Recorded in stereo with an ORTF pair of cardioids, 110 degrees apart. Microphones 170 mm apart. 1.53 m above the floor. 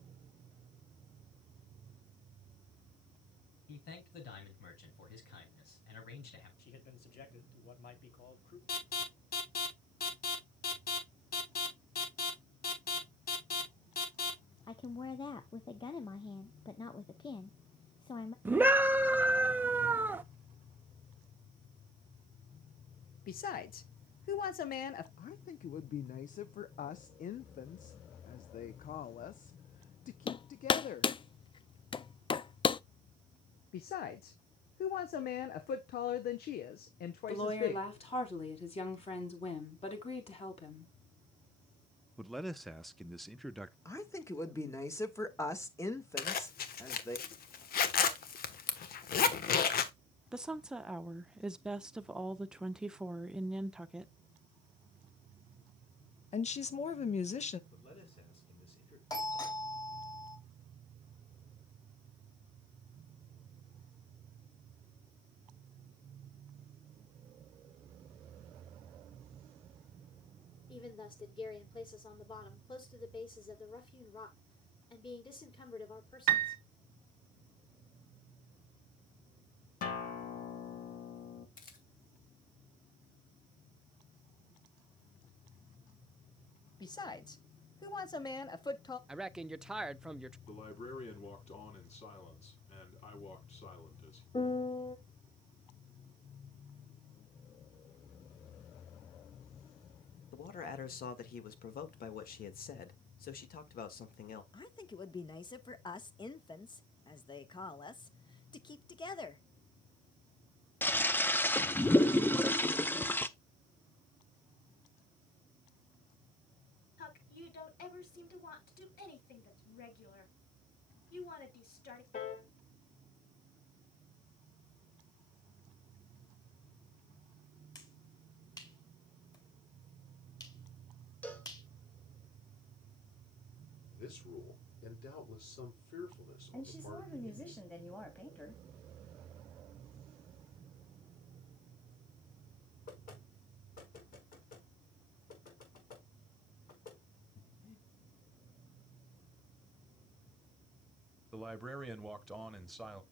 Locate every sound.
3.7 s a man speaking: 70° left, 7 m
6.6 s a man speaking: 65° left, 3 m
8.7 s an alarm: 65° left, 6.5 m
14.7 s a woman speaking: 30° left, 1.0 m
18.4 s a scream: 10° right, 1.1 m
23.3 s a woman speaking: 60° left, 1.4 m
25.2 s a woman speaking: 50° left, 0.7 m
30.3 s hammering: 30° left, 0.5 m
33.7 s a woman speaking: 65° left, 1.2 m
37.3 s a woman speaking: 35° left, 4.5 m
42.2 s a man speaking: straight ahead, 1.0 m
43.9 s a woman speaking: 15° left, 1.8 m
46.2 s a zipper: 60° left, 1.4 m
50.3 s a woman speaking: 5° right, 1.1 m
56.3 s a woman speaking: 45° left, 1.2 m
57.7 s a man speaking: 35° left, 5 m
59.1 s a doorbell: 20° left, 4.5 m
70.7 s a woman speaking: 30° left, 5 m
76.3 s a piano: 60° right, 1.1 m
79.8 s a guitar: 60° left, 2 m
81.6 s a camera shutter: 55° left, 3 m
86.8 s a woman speaking: 25° left, 1.8 m
89.1 s a man speaking: 5° right, 0.8 m
90.5 s a man speaking: 40° left, 5 m
94.3 s a piano: 30° left, 1.8 m
100.3 s a man speaking: 60° left, 1.9 m
104.5 s a woman speaking: 25° left, 1.3 m
110.8 s a toilet flushing: 10° left, 0.8 m
117.0 s a woman speaking: 65° left, 7 m
122.1 s a piano: 50° left, 2.5 m
127.8 s a finger snap: 25° left, 4 m
131.2 s a cowbell: 10° left, 1.8 m
133.9 s a man speaking: 65° left, 6.5 m
136.5 s a woman speaking: 10° left, 2.5 m
142.9 s knocking: 55° left, 6 m
147.3 s breathing: 50° left, 4.5 m
151.3 s a man speaking: straight ahead, 1.8 m